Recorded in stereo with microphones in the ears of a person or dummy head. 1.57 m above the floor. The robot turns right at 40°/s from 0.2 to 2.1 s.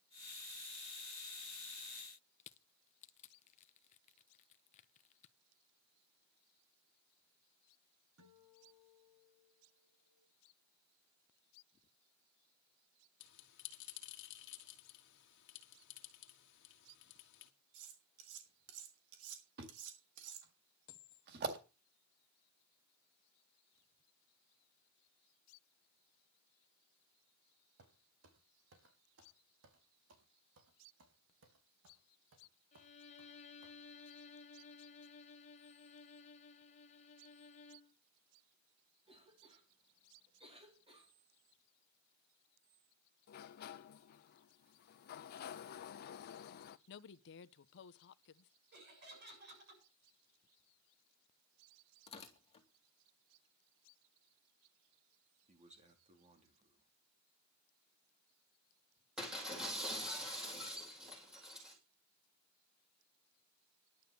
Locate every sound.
2.4 s crushing: 40° left (ahead or behind), 0.7 m
8.2 s a guitar: 75° right (ahead or behind), 8 m
13.2 s a bell: 65° left (ahead or behind), 1.7 m
17.7 s cutlery clinking: 80° right, 3 m
19.6 s a thud: 50° right (ahead or behind), 2 m
20.9 s a dropped coin: 45° left (ahead or behind), 1.2 m
27.8 s footsteps: 55° right (ahead or behind), 4 m; by 33.7 s 70° right (ahead or behind), 5.5 m
32.7 s a violin: 35° left (ahead or behind), 1.5 m
39.0 s a cough: 30° right (ahead or behind), 4.5 m
43.3 s a sliding door: 45° left (ahead or behind), 0.7 m
46.9 s a woman speaking: 60° left (ahead or behind), 0.7 m
48.7 s laughter: 55° right (ahead or behind), 7 m
52.1 s tearing paper: 30° left (ahead or behind), 2 m
55.5 s a man speaking: 35° right (ahead or behind), 3 m
59.2 s breaking glass: 5° right (ahead or behind), 5 m